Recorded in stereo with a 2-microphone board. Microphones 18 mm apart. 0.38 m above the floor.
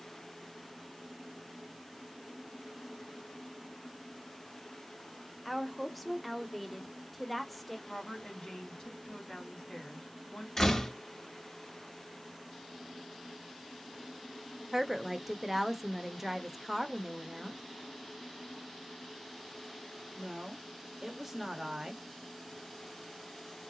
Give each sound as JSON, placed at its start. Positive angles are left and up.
{"t": 5.5, "sound": "a woman speaking", "side_deg": 5, "distance_m": 1.0}
{"t": 7.9, "sound": "a woman speaking", "side_deg": 45, "distance_m": 3.0}
{"t": 10.6, "sound": "a door slam", "side_deg": 25, "distance_m": 1.0}
{"t": 14.7, "sound": "a woman speaking", "side_deg": -10, "distance_m": 0.8}
{"t": 20.1, "sound": "a woman speaking", "side_deg": -15, "distance_m": 1.0}